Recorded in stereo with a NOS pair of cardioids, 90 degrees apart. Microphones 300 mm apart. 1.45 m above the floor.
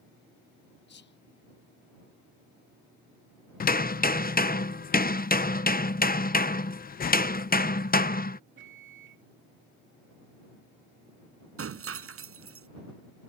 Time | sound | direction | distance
0.9 | whispering | 35° left | ?
3.6 | hammering | 30° left | ?
8.6 | a microwave | 40° right | ?
11.6 | breaking glass | 45° right | ?